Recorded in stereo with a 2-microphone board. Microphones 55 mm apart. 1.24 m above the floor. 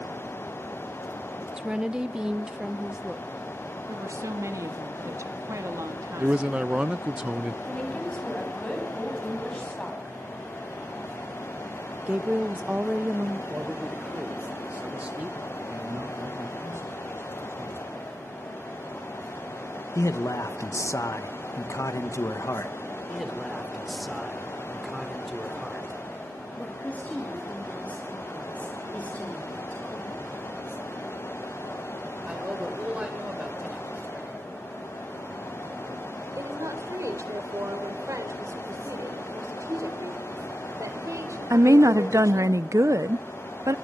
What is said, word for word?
Serenity beamed from his look. There were so many of them, it took quite a long time. There was an ironical tone in Canadians were a good old English stock. Gabriel was already among the elderly crews, so to speak, and not recognized. He had laughed and sighed and caught into her heart. He had laughed and sighed and caught into her heart. What Christina thinks is still. I know what little I know about that. It is not strange, therefore, when French was superseded for strategic reasons, that page... I may not have done her any good,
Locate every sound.
1.6 s a woman speaking: 15° right (ahead or behind), 0.9 m
3.9 s a woman speaking: 70° right (ahead or behind), 2.5 m
6.2 s a man speaking: 20° right (ahead or behind), 0.5 m
7.7 s a woman speaking: 20° left (ahead or behind), 9 m
12.1 s a woman speaking: 25° right (ahead or behind), 0.6 m
13.5 s a man speaking: 20° right (ahead or behind), 1.4 m
15.7 s a man speaking: 40° right (ahead or behind), 9 m
19.9 s a man speaking: 65° left (ahead or behind), 1.2 m
23.1 s a man speaking: centre (ahead or behind), 3 m
26.6 s a woman speaking: 25° left (ahead or behind), 3.5 m
32.3 s a man speaking: 25° right (ahead or behind), 5.5 m
36.4 s a woman speaking: 75° right (ahead or behind), 4 m
41.5 s a woman speaking: 70° right (ahead or behind), 0.6 m